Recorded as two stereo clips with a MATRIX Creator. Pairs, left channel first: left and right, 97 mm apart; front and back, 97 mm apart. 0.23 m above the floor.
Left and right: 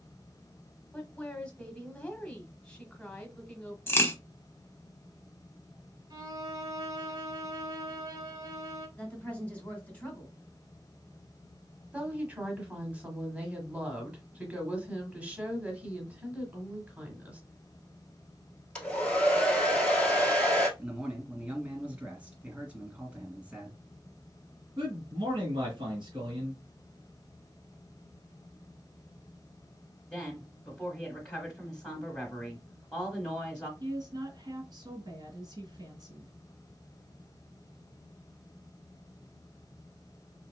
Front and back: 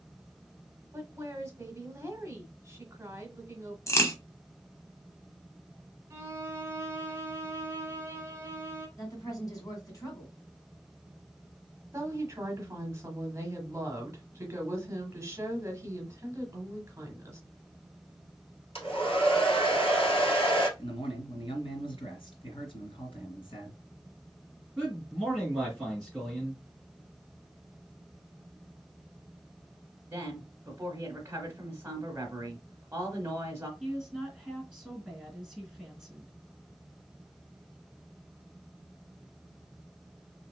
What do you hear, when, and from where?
0.9 s a woman speaking: 160° left, 1.2 m
3.9 s a crack: 40° left, 0.9 m
6.1 s a violin: 125° right, 1.0 m
9.0 s a woman speaking: 25° left, 1.9 m
11.9 s a woman speaking: 155° right, 1.2 m
18.8 s a hair dryer: 10° left, 1.5 m
20.8 s a man speaking: 15° right, 2.5 m
24.8 s a man speaking: 90° right, 2 m
30.1 s a woman speaking: 165° left, 1.0 m
33.8 s a woman speaking: 95° right, 1.8 m